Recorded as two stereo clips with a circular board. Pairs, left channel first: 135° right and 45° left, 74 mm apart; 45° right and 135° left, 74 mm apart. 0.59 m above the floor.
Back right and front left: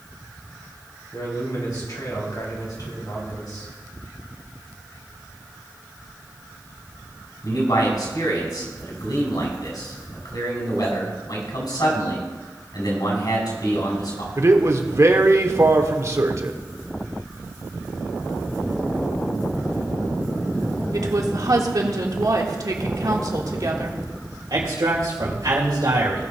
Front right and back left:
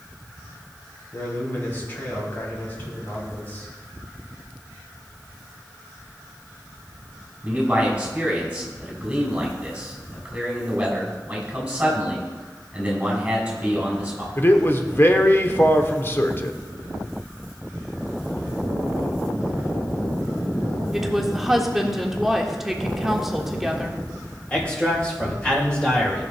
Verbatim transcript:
Your luminous trail guiding us to the nautilus. We knew by experience that a gleam like this, a clearing in the weather, might come suddenly, and then one had to be on the spot. But it was very far from certain. It was the husband and wife taking counsel together. Extracts from Adam's diary.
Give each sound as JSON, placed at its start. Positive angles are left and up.
{"t": 1.1, "sound": "a man speaking", "azimuth_deg": -110, "distance_m": 4.5}
{"t": 7.4, "sound": "a man speaking", "azimuth_deg": -150, "distance_m": 4.5}
{"t": 14.4, "sound": "a man speaking", "azimuth_deg": 5, "distance_m": 1.2}
{"t": 20.9, "sound": "a woman speaking", "azimuth_deg": 50, "distance_m": 1.5}
{"t": 24.5, "sound": "a man speaking", "azimuth_deg": 25, "distance_m": 2.5}